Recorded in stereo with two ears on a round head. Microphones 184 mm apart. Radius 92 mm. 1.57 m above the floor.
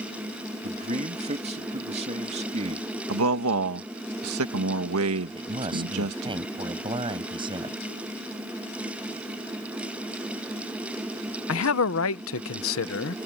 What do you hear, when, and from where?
0.6 s a man speaking: 35° right (ahead or behind)
3.1 s a man speaking: 80° right
5.3 s a man speaking: 25° right (ahead or behind)
11.5 s a man speaking: 75° left (ahead or behind)